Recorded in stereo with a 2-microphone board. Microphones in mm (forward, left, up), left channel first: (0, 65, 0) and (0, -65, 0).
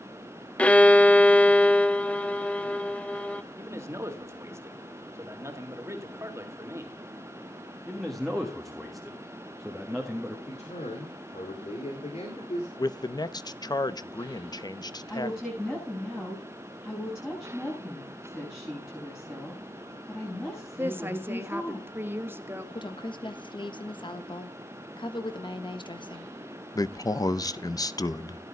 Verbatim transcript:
Even his nose was wasted, so that nothing but a ridge of cartilage remained. Even his nose was wasted, so that nothing but a... He turned hurriedly and began to visit. With the next charge, Brienne changed tack. I will take nothing out. I will touch nothing, said she to herself. But I must see this, I say, happened three years ago. Put on crisp lettuce leaves in the salad bowl. Cover with the mayonnaise dressing. They paused and stood.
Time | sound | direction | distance
0.6 | a violin | 10° left (ahead or behind) | 0.5 m
3.6 | a man speaking | 20° right (ahead or behind) | 2.0 m
7.9 | a man speaking | centre (ahead or behind) | 1.5 m
10.5 | a man speaking | 55° left (ahead or behind) | 2.5 m
12.8 | a man speaking | 30° left (ahead or behind) | 0.6 m
15.1 | a woman speaking | 15° left (ahead or behind) | 7 m
20.8 | a woman speaking | 15° right (ahead or behind) | 1.2 m
22.8 | a woman speaking | 40° left (ahead or behind) | 1.1 m
26.8 | a man speaking | 30° left (ahead or behind) | 0.5 m